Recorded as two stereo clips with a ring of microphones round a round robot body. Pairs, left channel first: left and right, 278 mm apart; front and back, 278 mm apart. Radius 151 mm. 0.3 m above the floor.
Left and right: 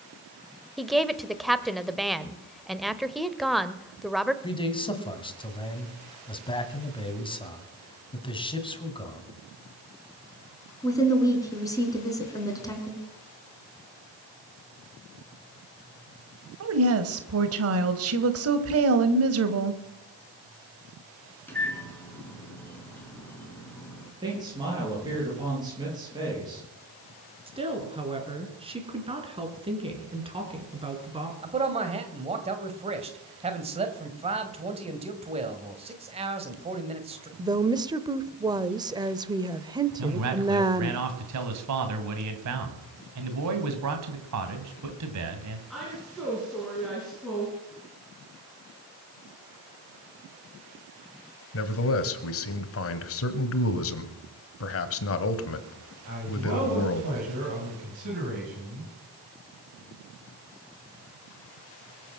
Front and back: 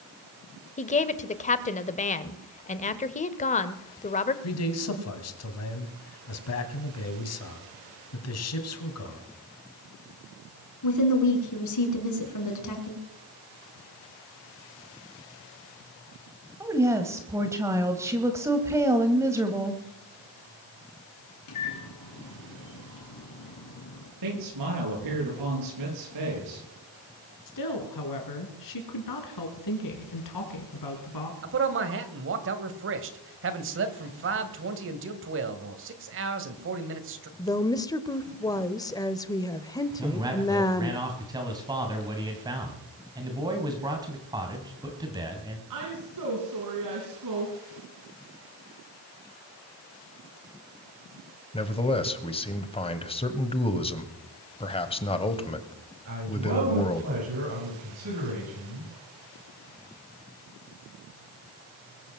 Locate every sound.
0.8 s a woman speaking: straight ahead, 0.9 m
4.4 s a man speaking: 20° left, 2.5 m
10.8 s a woman speaking: 10° left, 4.5 m
16.6 s a woman speaking: 100° right, 1.4 m
21.5 s a microwave: 5° left, 3.5 m
24.2 s a man speaking: 170° right, 7 m
27.5 s a woman speaking: 20° right, 4 m
31.4 s a man speaking: 155° right, 1.7 m
37.4 s a woman speaking: 50° right, 0.8 m
40.0 s a man speaking: 105° right, 2 m
45.7 s a woman speaking: straight behind, 4 m
51.5 s a man speaking: 65° left, 1.6 m
56.0 s a man speaking: 135° right, 9.5 m